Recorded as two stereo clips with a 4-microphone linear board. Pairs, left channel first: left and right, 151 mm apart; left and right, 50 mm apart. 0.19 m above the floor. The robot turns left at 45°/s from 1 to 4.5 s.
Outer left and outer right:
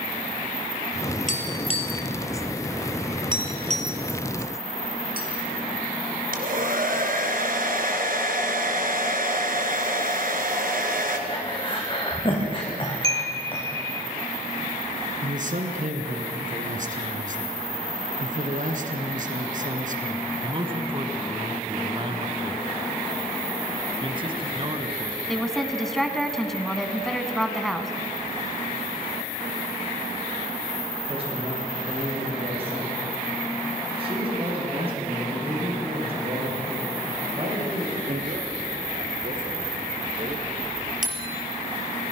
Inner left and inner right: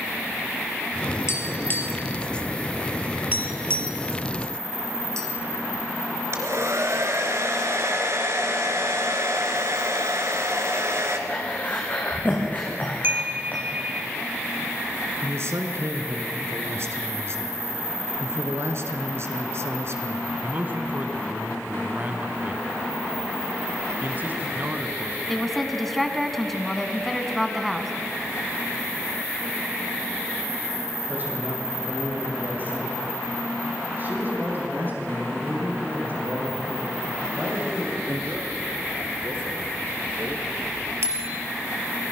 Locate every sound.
1.3 s tapping: 55° left (ahead or behind), 3 m; by 5.3 s 75° right (ahead or behind), 3 m
6.3 s a hair dryer: 65° right (ahead or behind), 2.5 m
11.3 s breathing: 35° left (ahead or behind), 5 m
13.0 s a chime: 40° right (ahead or behind), 0.8 m
15.2 s a man speaking: 60° right (ahead or behind), 2 m
20.4 s a man speaking: 35° right (ahead or behind), 1.5 m
25.3 s a woman speaking: centre (ahead or behind), 1.9 m
31.1 s a man speaking: 35° right (ahead or behind), 9 m
38.1 s a bicycle bell: 60° right (ahead or behind), 3 m